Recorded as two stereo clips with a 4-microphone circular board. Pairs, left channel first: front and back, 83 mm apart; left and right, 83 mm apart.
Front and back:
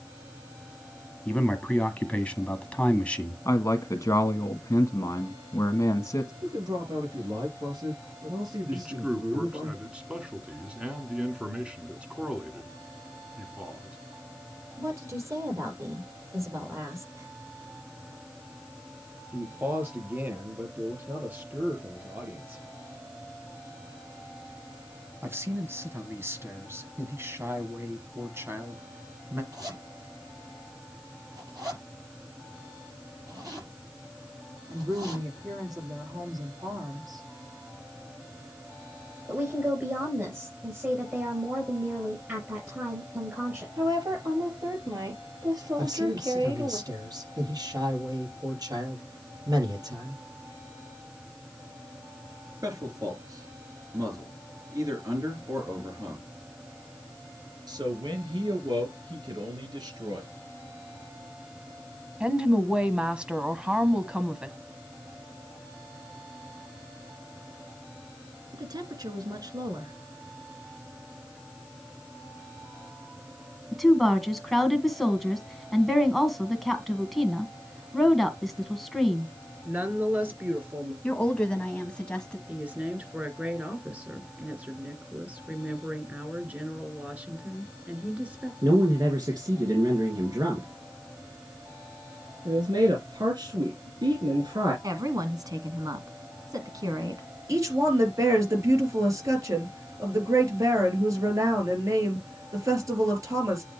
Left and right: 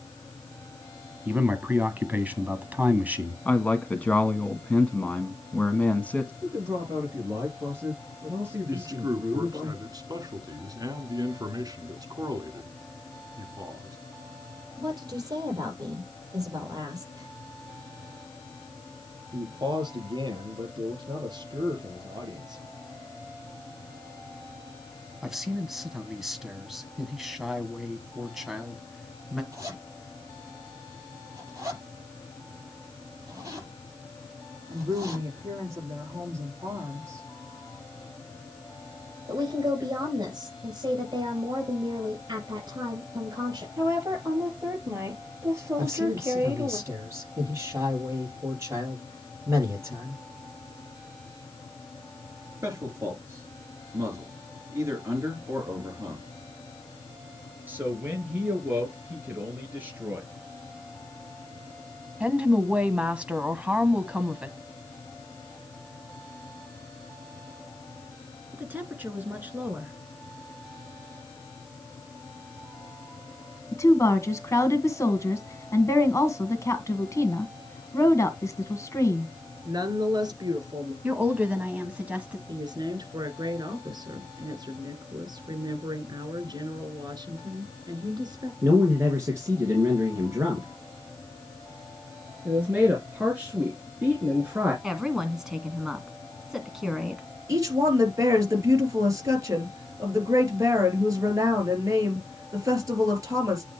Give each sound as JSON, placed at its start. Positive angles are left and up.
{"t": 1.2, "sound": "a man speaking", "azimuth_deg": -55, "distance_m": 1.5}
{"t": 3.5, "sound": "a man speaking", "azimuth_deg": 30, "distance_m": 1.3}
{"t": 6.4, "sound": "a man speaking", "azimuth_deg": -150, "distance_m": 5.0}
{"t": 8.7, "sound": "a man speaking", "azimuth_deg": -110, "distance_m": 1.9}
{"t": 14.8, "sound": "a woman speaking", "azimuth_deg": -130, "distance_m": 5.0}
{"t": 19.3, "sound": "a man speaking", "azimuth_deg": -115, "distance_m": 5.0}
{"t": 25.2, "sound": "a man speaking", "azimuth_deg": -170, "distance_m": 1.7}
{"t": 29.5, "sound": "a zipper", "azimuth_deg": -140, "distance_m": 6.5}
{"t": 34.7, "sound": "a woman speaking", "azimuth_deg": -145, "distance_m": 6.0}
{"t": 39.3, "sound": "a woman speaking", "azimuth_deg": -120, "distance_m": 4.5}
{"t": 43.8, "sound": "a woman speaking", "azimuth_deg": -145, "distance_m": 5.0}
{"t": 45.8, "sound": "a man speaking", "azimuth_deg": -145, "distance_m": 5.5}
{"t": 52.6, "sound": "a man speaking", "azimuth_deg": -140, "distance_m": 4.0}
{"t": 57.7, "sound": "a man speaking", "azimuth_deg": -155, "distance_m": 4.0}
{"t": 62.2, "sound": "a woman speaking", "azimuth_deg": -130, "distance_m": 1.0}
{"t": 68.5, "sound": "a woman speaking", "azimuth_deg": -155, "distance_m": 2.0}
{"t": 73.7, "sound": "a woman speaking", "azimuth_deg": 90, "distance_m": 1.7}
{"t": 79.7, "sound": "a woman speaking", "azimuth_deg": -115, "distance_m": 3.0}
{"t": 81.0, "sound": "a woman speaking", "azimuth_deg": -55, "distance_m": 1.2}
{"t": 82.5, "sound": "a woman speaking", "azimuth_deg": -110, "distance_m": 2.5}
{"t": 88.6, "sound": "a man speaking", "azimuth_deg": -140, "distance_m": 2.5}
{"t": 92.5, "sound": "a man speaking", "azimuth_deg": -155, "distance_m": 2.0}
{"t": 94.8, "sound": "a woman speaking", "azimuth_deg": -170, "distance_m": 1.8}
{"t": 97.5, "sound": "a woman speaking", "azimuth_deg": -135, "distance_m": 3.5}